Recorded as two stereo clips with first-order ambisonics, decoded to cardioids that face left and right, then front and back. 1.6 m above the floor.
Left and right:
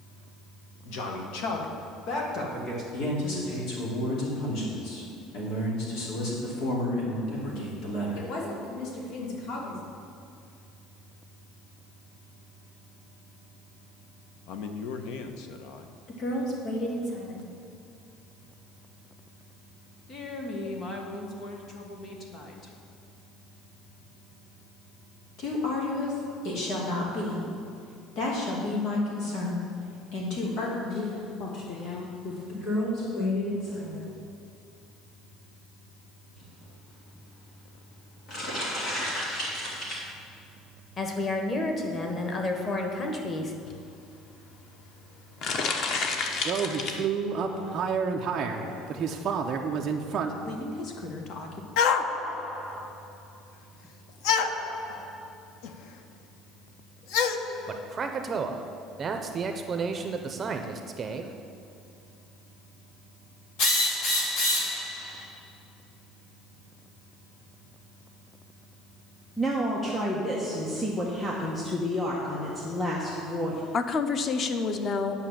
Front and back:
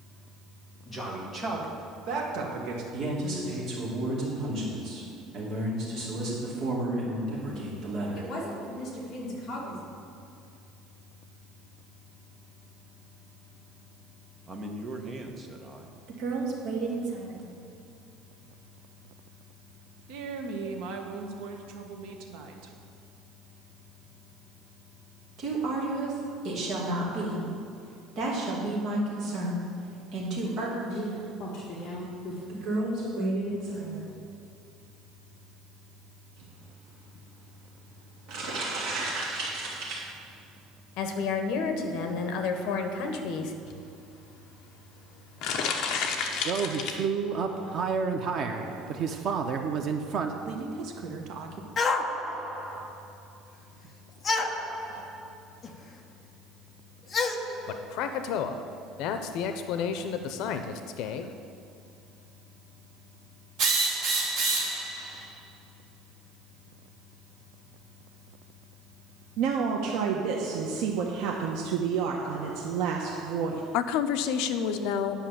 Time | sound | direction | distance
0.8 | a man speaking | 90° left | 2 m
2.9 | a man speaking | 125° left | 3 m
8.2 | a woman speaking | 60° left | 2.5 m
14.5 | a man speaking | 105° left | 0.9 m
16.1 | a woman speaking | 140° left | 2.5 m
20.1 | a woman speaking | 155° left | 1.5 m
25.4 | a woman speaking | 125° left | 3 m
30.8 | a woman speaking | 55° left | 1.6 m
32.5 | a woman speaking | 145° left | 4 m
36.4 | crumpling | 145° left | 3.5 m
41.0 | a woman speaking | 25° left | 1.2 m
43.7 | crumpling | 40° left | 0.9 m
46.5 | a man speaking | 140° right | 0.6 m
50.5 | a woman speaking | 140° left | 1.3 m
51.8 | a shout | 65° left | 0.9 m
57.7 | a man speaking | 25° right | 0.5 m
63.6 | a drill | 125° left | 2.5 m
69.4 | a woman speaking | 175° left | 0.9 m
73.7 | a woman speaking | 25° left | 0.6 m